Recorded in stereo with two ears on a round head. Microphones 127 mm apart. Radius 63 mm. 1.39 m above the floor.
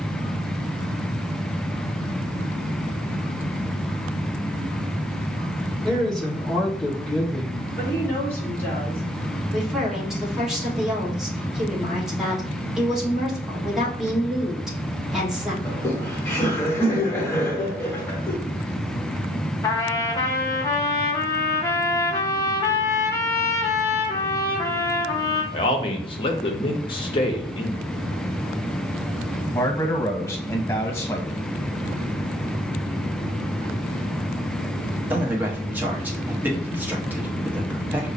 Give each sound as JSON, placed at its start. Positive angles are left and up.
{"t": 5.8, "sound": "a man speaking", "side_deg": 5, "distance_m": 1.7}
{"t": 7.8, "sound": "a woman speaking", "side_deg": 15, "distance_m": 1.6}
{"t": 9.5, "sound": "a woman speaking", "side_deg": -5, "distance_m": 1.2}
{"t": 15.7, "sound": "laughter", "side_deg": 15, "distance_m": 1.2}
{"t": 19.6, "sound": "a trumpet", "side_deg": 25, "distance_m": 0.8}
{"t": 25.5, "sound": "a man speaking", "side_deg": 35, "distance_m": 0.7}
{"t": 29.5, "sound": "a man speaking", "side_deg": 20, "distance_m": 0.8}
{"t": 35.1, "sound": "a man speaking", "side_deg": -15, "distance_m": 0.9}